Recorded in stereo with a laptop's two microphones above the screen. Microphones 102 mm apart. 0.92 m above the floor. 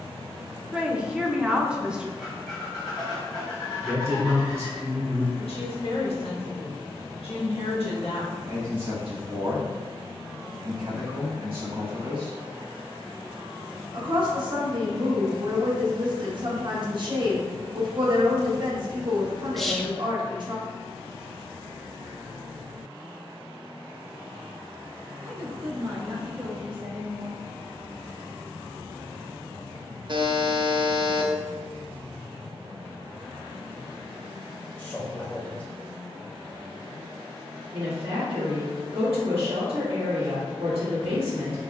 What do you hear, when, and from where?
0.7 s a woman speaking: 10° right (ahead or behind), 0.5 m
2.2 s a squeak: 5° left (ahead or behind), 1.1 m
3.8 s a man speaking: 30° right (ahead or behind), 1.5 m
5.4 s a woman speaking: 70° left (ahead or behind), 1.0 m
8.5 s a man speaking: 55° right (ahead or behind), 1.8 m
13.9 s a woman speaking: 50° right (ahead or behind), 1.0 m
19.6 s whispering: centre (ahead or behind), 0.7 m
25.2 s a woman speaking: 60° right (ahead or behind), 1.9 m
30.1 s a buzzer: 50° right (ahead or behind), 0.5 m
34.8 s a man speaking: 5° left (ahead or behind), 0.6 m
37.7 s a woman speaking: 70° right (ahead or behind), 1.7 m